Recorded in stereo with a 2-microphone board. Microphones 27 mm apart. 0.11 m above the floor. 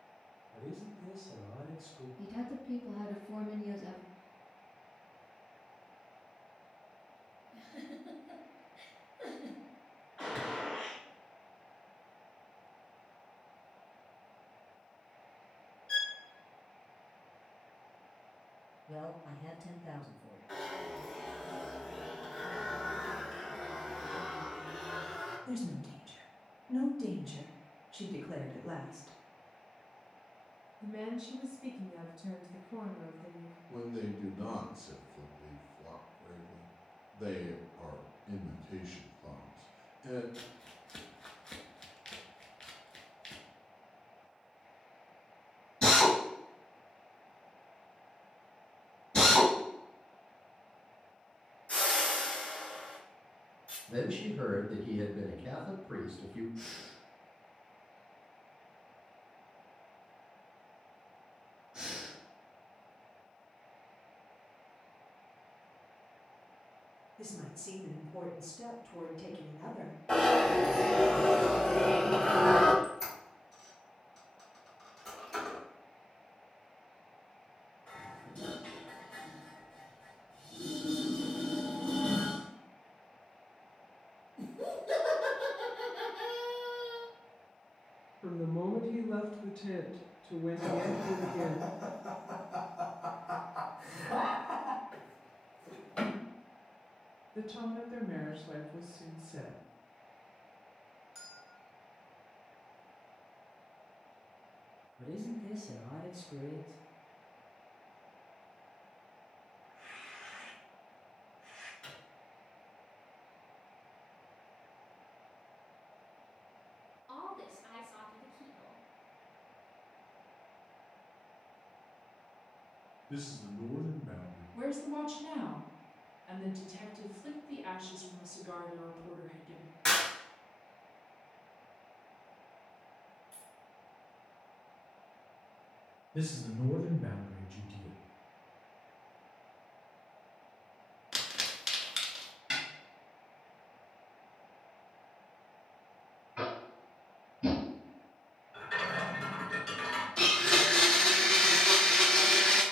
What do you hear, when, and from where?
0.5 s a man speaking: centre (ahead or behind), 1.1 m
2.2 s a woman speaking: 25° left (ahead or behind), 2.0 m
7.5 s a giggle: 15° right (ahead or behind), 1.5 m
10.2 s a gunshot: 20° left (ahead or behind), 1.4 m
15.9 s a violin: 25° left (ahead or behind), 1.1 m
18.9 s a woman speaking: 10° right (ahead or behind), 1.8 m
20.5 s a zipper: 10° left (ahead or behind), 1.2 m
25.5 s a woman speaking: 5° left (ahead or behind), 1.3 m
30.8 s a woman speaking: 25° right (ahead or behind), 1.4 m
33.7 s a man speaking: 5° right (ahead or behind), 1.1 m
40.3 s crumpling: 20° left (ahead or behind), 0.6 m
45.8 s a drill: 35° left (ahead or behind), 1.7 m
51.7 s a whoosh: 60° left (ahead or behind), 1.0 m
53.9 s a man speaking: 25° right (ahead or behind), 1.2 m
56.5 s breathing: 20° left (ahead or behind), 0.9 m
61.7 s breathing: 25° right (ahead or behind), 1.9 m
67.2 s a woman speaking: 20° left (ahead or behind), 1.4 m
70.1 s a zipper: 25° left (ahead or behind), 1.1 m
72.8 s a squeak: 15° left (ahead or behind), 1.5 m
77.9 s dishes clattering: 45° left (ahead or behind), 1.7 m
84.4 s laughter: 35° left (ahead or behind), 1.8 m
88.2 s a woman speaking: 35° left (ahead or behind), 1.9 m
90.6 s laughter: 10° left (ahead or behind), 1.7 m
94.9 s a drawer: 45° left (ahead or behind), 1.7 m
97.3 s a woman speaking: 5° right (ahead or behind), 1.2 m
101.2 s a bell: 5° left (ahead or behind), 1.5 m
105.0 s a man speaking: 10° right (ahead or behind), 1.8 m
109.6 s tearing paper: 35° left (ahead or behind), 1.3 m
111.8 s a microwave: 30° left (ahead or behind), 1.0 m
117.1 s a woman speaking: 25° left (ahead or behind), 1.5 m
123.1 s a man speaking: 5° left (ahead or behind), 1.7 m
124.5 s a woman speaking: 15° right (ahead or behind), 1.5 m
129.8 s a clap: 30° left (ahead or behind), 1.5 m
133.3 s keys jangling: 15° left (ahead or behind), 0.7 m
136.1 s a man speaking: 25° left (ahead or behind), 1.9 m
141.1 s a pop: 10° right (ahead or behind), 0.8 m
142.5 s a snare drum: 20° right (ahead or behind), 1.7 m
146.4 s tapping: 40° right (ahead or behind), 1.3 m
148.5 s a rattle: 10° left (ahead or behind), 1.3 m
150.2 s a blender: 35° left (ahead or behind), 0.7 m